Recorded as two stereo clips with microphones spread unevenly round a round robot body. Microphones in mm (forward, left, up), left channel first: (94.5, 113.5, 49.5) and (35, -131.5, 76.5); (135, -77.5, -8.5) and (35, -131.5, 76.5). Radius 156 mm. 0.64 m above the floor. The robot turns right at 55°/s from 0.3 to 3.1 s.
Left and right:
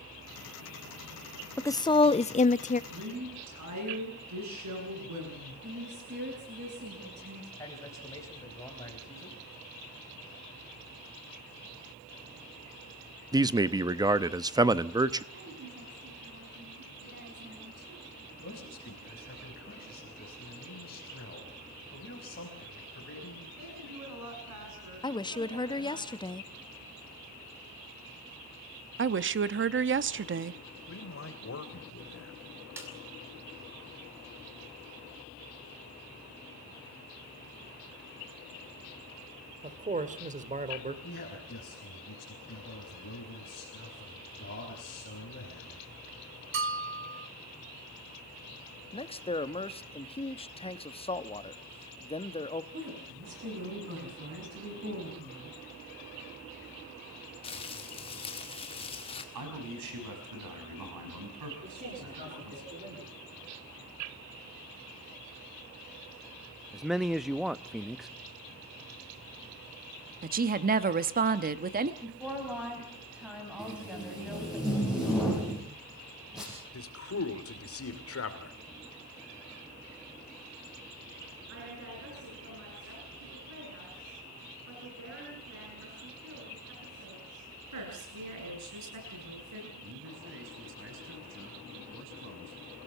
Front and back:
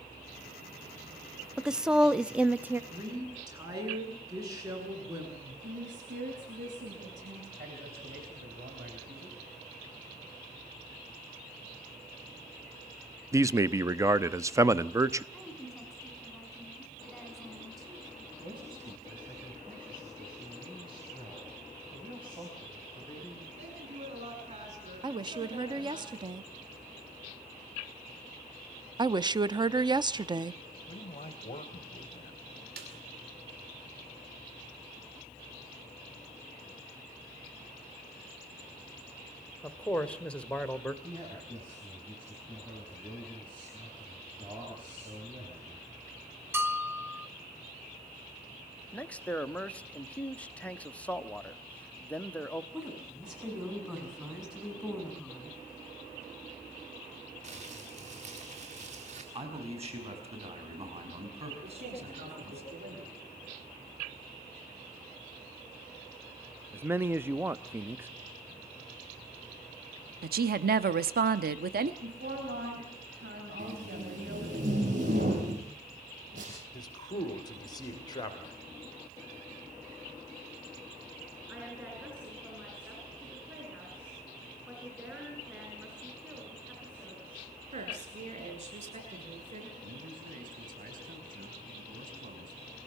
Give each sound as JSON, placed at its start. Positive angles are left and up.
{"t": 1.6, "sound": "a woman speaking", "azimuth_deg": 10, "distance_m": 0.6}
{"t": 2.9, "sound": "a woman speaking", "azimuth_deg": -105, "distance_m": 9.5}
{"t": 5.6, "sound": "a woman speaking", "azimuth_deg": -160, "distance_m": 10.0}
{"t": 7.6, "sound": "a man speaking", "azimuth_deg": 155, "distance_m": 4.0}
{"t": 13.3, "sound": "a man speaking", "azimuth_deg": -30, "distance_m": 0.8}
{"t": 15.3, "sound": "a woman speaking", "azimuth_deg": -55, "distance_m": 7.0}
{"t": 18.4, "sound": "a man speaking", "azimuth_deg": 130, "distance_m": 5.5}
{"t": 23.6, "sound": "a woman speaking", "azimuth_deg": -130, "distance_m": 8.0}
{"t": 25.0, "sound": "a woman speaking", "azimuth_deg": 110, "distance_m": 0.8}
{"t": 29.0, "sound": "a woman speaking", "azimuth_deg": -70, "distance_m": 0.9}
{"t": 30.9, "sound": "a man speaking", "azimuth_deg": 45, "distance_m": 2.5}
{"t": 32.8, "sound": "a snare drum", "azimuth_deg": 175, "distance_m": 2.5}
{"t": 39.6, "sound": "a man speaking", "azimuth_deg": -40, "distance_m": 2.0}
{"t": 41.0, "sound": "a man speaking", "azimuth_deg": 125, "distance_m": 5.0}
{"t": 46.5, "sound": "a bell", "azimuth_deg": -65, "distance_m": 1.6}
{"t": 48.9, "sound": "a man speaking", "azimuth_deg": 25, "distance_m": 1.2}
{"t": 52.7, "sound": "a woman speaking", "azimuth_deg": -60, "distance_m": 7.0}
{"t": 57.4, "sound": "crumpling", "azimuth_deg": 140, "distance_m": 1.7}
{"t": 59.4, "sound": "a man speaking", "azimuth_deg": -115, "distance_m": 6.0}
{"t": 61.6, "sound": "a man speaking", "azimuth_deg": -165, "distance_m": 9.0}
{"t": 66.7, "sound": "a man speaking", "azimuth_deg": -5, "distance_m": 0.6}
{"t": 70.2, "sound": "a woman speaking", "azimuth_deg": -155, "distance_m": 1.0}
{"t": 72.0, "sound": "a woman speaking", "azimuth_deg": 170, "distance_m": 5.0}
{"t": 73.6, "sound": "tape being pulled", "azimuth_deg": 170, "distance_m": 5.5}
{"t": 76.7, "sound": "a man speaking", "azimuth_deg": 60, "distance_m": 2.5}
{"t": 81.5, "sound": "a woman speaking", "azimuth_deg": -75, "distance_m": 9.5}
{"t": 87.7, "sound": "a woman speaking", "azimuth_deg": -130, "distance_m": 8.0}
{"t": 89.8, "sound": "a man speaking", "azimuth_deg": -155, "distance_m": 5.0}